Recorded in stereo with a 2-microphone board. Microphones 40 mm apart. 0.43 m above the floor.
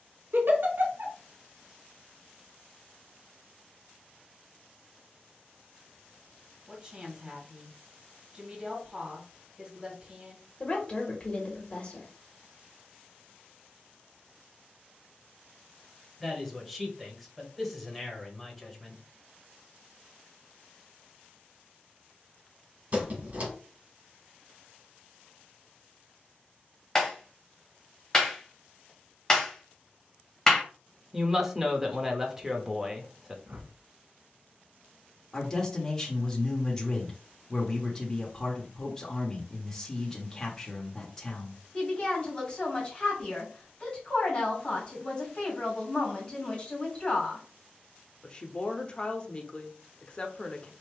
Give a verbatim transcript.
What chance had he? Jimmy Delpaw, his left hand. The rector, repeated the professor. That is what she thinks, but this is an error in my judgment. You must know that when I left here a boy, said... Our destination was New Madrid, where we were to be a part of Pope's army in the siege and capture of that town. He began to look so much happier that Coronel thought it was a favorable moment in which to withdraw. But she bore her trials meekly, except for an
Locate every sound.
0.3 s a giggle: 55° right (ahead or behind), 1.0 m
6.7 s a woman speaking: 25° right (ahead or behind), 1.5 m
10.6 s a woman speaking: 25° left (ahead or behind), 1.4 m
16.2 s a man speaking: centre (ahead or behind), 1.4 m
22.9 s a squeak: 40° right (ahead or behind), 2 m
26.9 s a clap: 10° left (ahead or behind), 1.7 m
31.1 s a woman speaking: 15° right (ahead or behind), 0.9 m
33.5 s a whoosh: 40° right (ahead or behind), 1.0 m
35.3 s a man speaking: 15° left (ahead or behind), 1.1 m
41.7 s a woman speaking: 25° left (ahead or behind), 3 m
48.2 s a woman speaking: 25° left (ahead or behind), 0.8 m